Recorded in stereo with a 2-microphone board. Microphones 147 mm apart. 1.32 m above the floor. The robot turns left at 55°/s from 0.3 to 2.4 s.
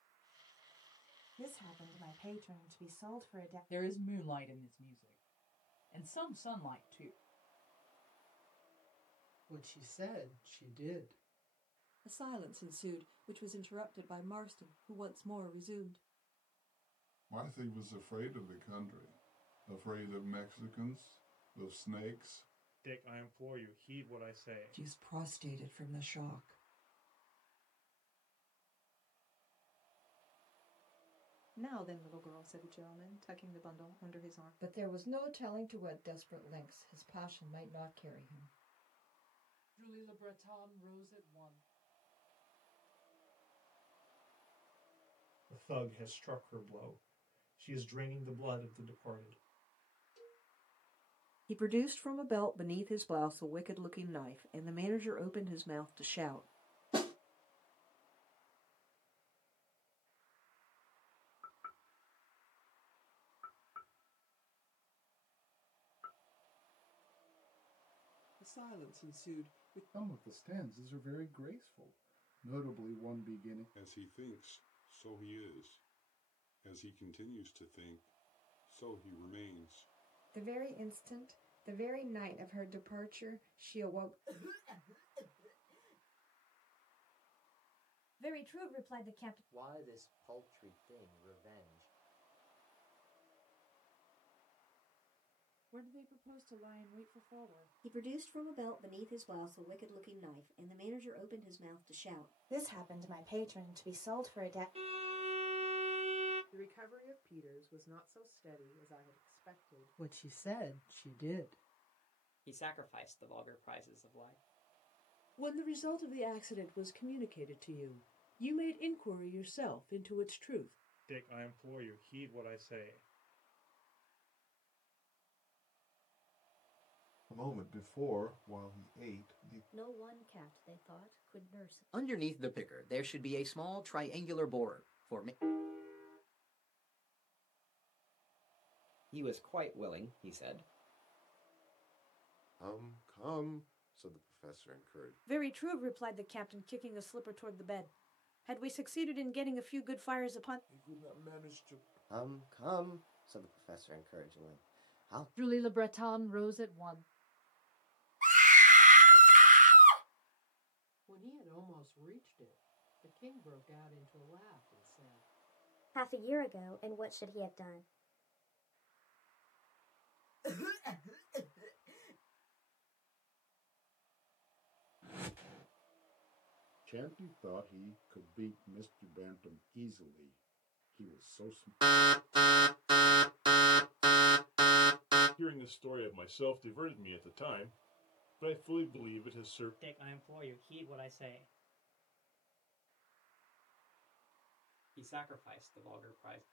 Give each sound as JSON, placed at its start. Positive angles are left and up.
{"t": 1.4, "sound": "a woman speaking", "azimuth_deg": 40, "distance_m": 1.5}
{"t": 3.7, "sound": "a woman speaking", "side_deg": 65, "distance_m": 0.6}
{"t": 9.5, "sound": "a woman speaking", "side_deg": -65, "distance_m": 1.5}
{"t": 12.1, "sound": "a woman speaking", "side_deg": -35, "distance_m": 0.7}
{"t": 17.3, "sound": "a man speaking", "side_deg": -65, "distance_m": 1.7}
{"t": 22.8, "sound": "a man speaking", "side_deg": -70, "distance_m": 0.8}
{"t": 24.7, "sound": "a woman speaking", "side_deg": -65, "distance_m": 1.7}
{"t": 31.6, "sound": "a woman speaking", "side_deg": -5, "distance_m": 0.8}
{"t": 34.6, "sound": "a woman speaking", "side_deg": -75, "distance_m": 1.2}
{"t": 39.8, "sound": "a woman speaking", "side_deg": -65, "distance_m": 1.5}
{"t": 45.5, "sound": "a man speaking", "side_deg": -70, "distance_m": 1.6}
{"t": 50.2, "sound": "a cowbell", "side_deg": 0, "distance_m": 1.3}
{"t": 51.5, "sound": "a woman speaking", "side_deg": -10, "distance_m": 0.6}
{"t": 56.9, "sound": "a snare drum", "side_deg": -35, "distance_m": 1.4}
{"t": 61.4, "sound": "knocking", "side_deg": -30, "distance_m": 1.3}
{"t": 68.4, "sound": "a woman speaking", "side_deg": 55, "distance_m": 0.6}
{"t": 69.9, "sound": "a man speaking", "side_deg": -70, "distance_m": 1.1}
{"t": 73.8, "sound": "a man speaking", "side_deg": 50, "distance_m": 0.7}
{"t": 80.3, "sound": "a woman speaking", "side_deg": -80, "distance_m": 1.0}
{"t": 84.3, "sound": "a cough", "side_deg": -25, "distance_m": 1.3}
{"t": 88.2, "sound": "a woman speaking", "side_deg": 5, "distance_m": 1.0}
{"t": 89.5, "sound": "a man speaking", "side_deg": -20, "distance_m": 1.1}
{"t": 95.7, "sound": "a woman speaking", "side_deg": -65, "distance_m": 1.1}
{"t": 97.8, "sound": "a woman speaking", "side_deg": -60, "distance_m": 1.1}
{"t": 102.5, "sound": "a woman speaking", "side_deg": -25, "distance_m": 1.4}
{"t": 104.8, "sound": "a violin", "side_deg": -45, "distance_m": 0.7}
{"t": 106.5, "sound": "a woman speaking", "side_deg": -10, "distance_m": 0.8}
{"t": 110.0, "sound": "a woman speaking", "side_deg": 15, "distance_m": 0.8}
{"t": 112.5, "sound": "a man speaking", "side_deg": 50, "distance_m": 0.7}
{"t": 115.4, "sound": "a woman speaking", "side_deg": 65, "distance_m": 0.6}
{"t": 121.1, "sound": "a man speaking", "side_deg": -70, "distance_m": 0.6}
{"t": 127.3, "sound": "a man speaking", "side_deg": 0, "distance_m": 1.1}
{"t": 129.7, "sound": "a woman speaking", "side_deg": 10, "distance_m": 0.8}
{"t": 131.9, "sound": "a man speaking", "side_deg": 5, "distance_m": 0.5}
{"t": 135.4, "sound": "a piano", "side_deg": 0, "distance_m": 0.7}
{"t": 139.1, "sound": "a man speaking", "side_deg": -45, "distance_m": 0.7}
{"t": 142.6, "sound": "a man speaking", "side_deg": 0, "distance_m": 0.6}
{"t": 145.3, "sound": "a woman speaking", "side_deg": 0, "distance_m": 0.5}
{"t": 150.7, "sound": "a man speaking", "side_deg": -20, "distance_m": 1.0}
{"t": 152.1, "sound": "a man speaking", "side_deg": -30, "distance_m": 0.6}
{"t": 155.4, "sound": "a woman speaking", "side_deg": -10, "distance_m": 0.5}
{"t": 158.2, "sound": "a scream", "side_deg": -60, "distance_m": 0.8}
{"t": 161.1, "sound": "a woman speaking", "side_deg": -15, "distance_m": 1.0}
{"t": 165.9, "sound": "a woman speaking", "side_deg": 20, "distance_m": 0.5}
{"t": 170.4, "sound": "a cough", "side_deg": 20, "distance_m": 0.9}
{"t": 175.0, "sound": "a whoosh", "side_deg": -15, "distance_m": 1.2}
{"t": 176.9, "sound": "a man speaking", "side_deg": -60, "distance_m": 0.6}
{"t": 181.8, "sound": "an alarm", "side_deg": -30, "distance_m": 1.3}
{"t": 185.4, "sound": "a man speaking", "side_deg": 40, "distance_m": 0.6}
{"t": 189.8, "sound": "a man speaking", "side_deg": -50, "distance_m": 0.8}
{"t": 195.0, "sound": "a man speaking", "side_deg": -45, "distance_m": 1.5}